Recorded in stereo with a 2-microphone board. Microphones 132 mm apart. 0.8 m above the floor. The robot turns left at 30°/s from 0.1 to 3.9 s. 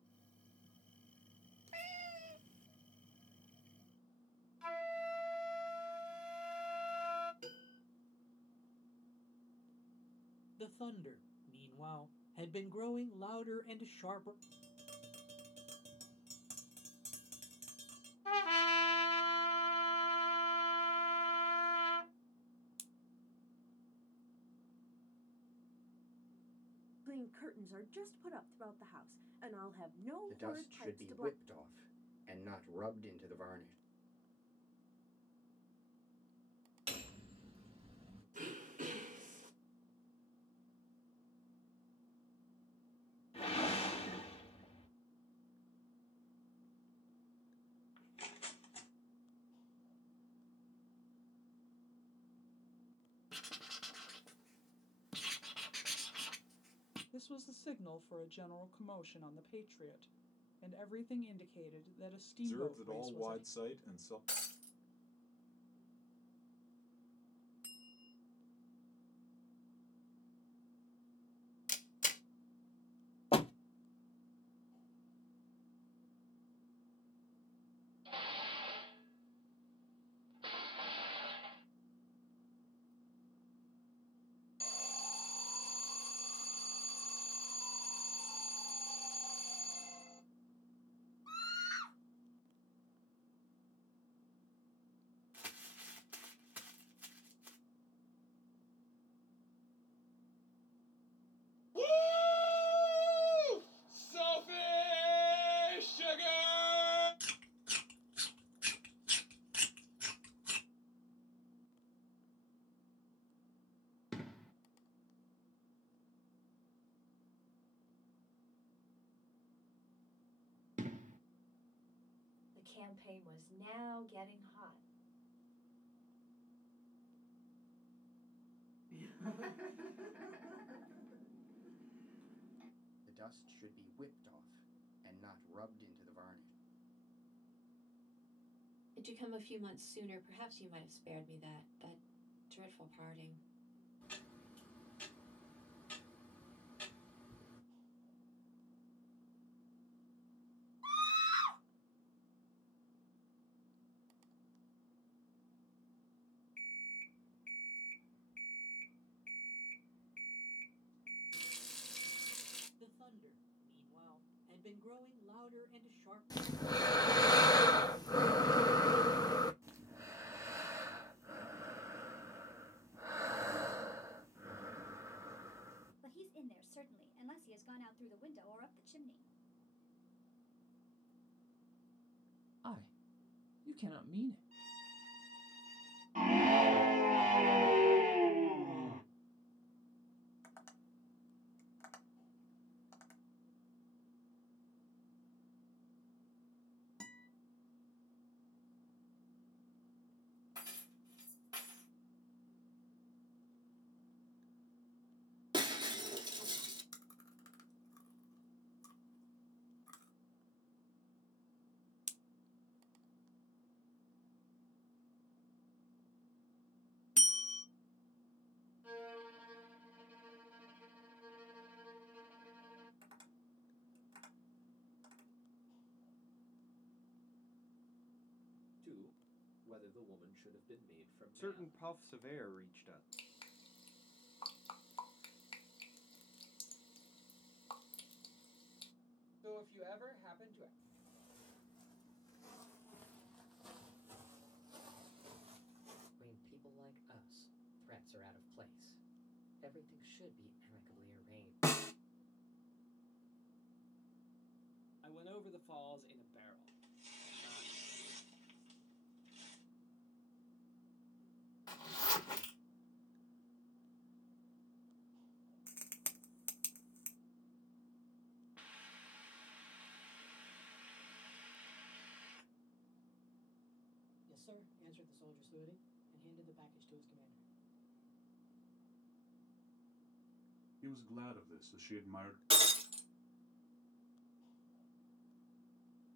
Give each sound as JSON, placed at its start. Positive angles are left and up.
{"t": 1.7, "sound": "a cat meowing", "side_deg": -55, "distance_m": 0.6}
{"t": 4.6, "sound": "a flute", "side_deg": -5, "distance_m": 0.8}
{"t": 7.4, "sound": "a piano", "side_deg": -80, "distance_m": 1.3}
{"t": 10.6, "sound": "a man speaking", "side_deg": 50, "distance_m": 0.8}
{"t": 14.4, "sound": "tapping", "side_deg": -60, "distance_m": 0.9}
{"t": 18.2, "sound": "a trumpet", "side_deg": 50, "distance_m": 1.2}
{"t": 22.8, "sound": "a pop", "side_deg": -50, "distance_m": 0.5}
{"t": 27.1, "sound": "a woman speaking", "side_deg": -15, "distance_m": 0.6}
{"t": 30.3, "sound": "a man speaking", "side_deg": -15, "distance_m": 1.6}
{"t": 36.9, "sound": "hammering", "side_deg": -45, "distance_m": 2.0}
{"t": 38.3, "sound": "throat clearing", "side_deg": -85, "distance_m": 1.1}
{"t": 43.3, "sound": "a whoosh", "side_deg": 50, "distance_m": 0.9}
{"t": 48.0, "sound": "tearing paper", "side_deg": 45, "distance_m": 1.1}
{"t": 53.3, "sound": "writing", "side_deg": 0, "distance_m": 0.8}
{"t": 57.1, "sound": "a woman speaking", "side_deg": 50, "distance_m": 0.7}
{"t": 62.4, "sound": "a man speaking", "side_deg": 25, "distance_m": 1.1}
{"t": 64.3, "sound": "breaking glass", "side_deg": 60, "distance_m": 1.5}
{"t": 67.6, "sound": "a bell", "side_deg": -15, "distance_m": 0.6}
{"t": 71.7, "sound": "a camera shutter", "side_deg": 75, "distance_m": 0.7}
{"t": 73.3, "sound": "a door slam", "side_deg": 45, "distance_m": 0.6}
{"t": 78.0, "sound": "dishes clattering", "side_deg": -40, "distance_m": 0.7}
{"t": 84.6, "sound": "an alarm", "side_deg": 50, "distance_m": 1.0}
{"t": 91.3, "sound": "a scream", "side_deg": 30, "distance_m": 1.2}
{"t": 95.3, "sound": "crumpling", "side_deg": -10, "distance_m": 1.2}
{"t": 101.8, "sound": "a shout", "side_deg": 15, "distance_m": 1.8}
{"t": 107.2, "sound": "chewing", "side_deg": -10, "distance_m": 1.4}
{"t": 114.1, "sound": "an explosion", "side_deg": 0, "distance_m": 0.7}
{"t": 120.8, "sound": "an explosion", "side_deg": -70, "distance_m": 0.7}
{"t": 122.5, "sound": "a woman speaking", "side_deg": -25, "distance_m": 2.5}
{"t": 128.9, "sound": "laughter", "side_deg": -10, "distance_m": 1.1}
{"t": 133.1, "sound": "a man speaking", "side_deg": -35, "distance_m": 1.2}
{"t": 139.0, "sound": "a woman speaking", "side_deg": -55, "distance_m": 2.0}
{"t": 144.0, "sound": "ticking", "side_deg": 10, "distance_m": 1.5}
{"t": 150.8, "sound": "a scream", "side_deg": -35, "distance_m": 2.5}
{"t": 156.6, "sound": "an alarm clock", "side_deg": 10, "distance_m": 1.6}
{"t": 161.3, "sound": "a running tap", "side_deg": 5, "distance_m": 0.5}
{"t": 162.8, "sound": "a man speaking", "side_deg": -50, "distance_m": 2.0}
{"t": 166.3, "sound": "breathing", "side_deg": 30, "distance_m": 0.5}
{"t": 169.6, "sound": "breathing", "side_deg": -20, "distance_m": 0.7}
{"t": 176.0, "sound": "a woman speaking", "side_deg": 60, "distance_m": 1.3}
{"t": 182.6, "sound": "a woman speaking", "side_deg": -35, "distance_m": 0.9}
{"t": 184.5, "sound": "a violin", "side_deg": -55, "distance_m": 1.1}
{"t": 186.2, "sound": "a scream", "side_deg": -75, "distance_m": 1.6}
{"t": 190.4, "sound": "tapping", "side_deg": 20, "distance_m": 1.1}
{"t": 197.0, "sound": "a guitar", "side_deg": 5, "distance_m": 1.0}
{"t": 200.6, "sound": "keys jangling", "side_deg": -30, "distance_m": 2.0}
{"t": 205.5, "sound": "breaking glass", "side_deg": -35, "distance_m": 0.9}
{"t": 206.9, "sound": "chewing", "side_deg": 25, "distance_m": 0.9}
{"t": 212.1, "sound": "a pop", "side_deg": -60, "distance_m": 0.5}
{"t": 217.2, "sound": "a bell", "side_deg": 70, "distance_m": 0.8}
{"t": 218.8, "sound": "a violin", "side_deg": -10, "distance_m": 1.1}
{"t": 223.0, "sound": "tapping", "side_deg": -40, "distance_m": 2.0}
{"t": 228.8, "sound": "a man speaking", "side_deg": -50, "distance_m": 1.3}
{"t": 231.3, "sound": "a man speaking", "side_deg": 15, "distance_m": 0.7}
{"t": 233.1, "sound": "dripping", "side_deg": 40, "distance_m": 0.6}
{"t": 239.4, "sound": "a woman speaking", "side_deg": -35, "distance_m": 2.5}
{"t": 240.8, "sound": "footsteps", "side_deg": 45, "distance_m": 2.5}
{"t": 246.2, "sound": "a man speaking", "side_deg": -35, "distance_m": 2.5}
{"t": 251.6, "sound": "a snare drum", "side_deg": 20, "distance_m": 0.6}
{"t": 255.0, "sound": "a man speaking", "side_deg": 50, "distance_m": 0.9}
{"t": 256.7, "sound": "tearing paper", "side_deg": -55, "distance_m": 1.3}
{"t": 261.7, "sound": "a zipper", "side_deg": 30, "distance_m": 1.5}
{"t": 265.7, "sound": "a crack", "side_deg": 15, "distance_m": 0.9}
{"t": 268.6, "sound": "a hiss", "side_deg": -10, "distance_m": 1.0}
{"t": 274.3, "sound": "a man speaking", "side_deg": -35, "distance_m": 2.5}
{"t": 280.8, "sound": "a man speaking", "side_deg": -25, "distance_m": 1.2}
{"t": 282.5, "sound": "breaking glass", "side_deg": -45, "distance_m": 1.5}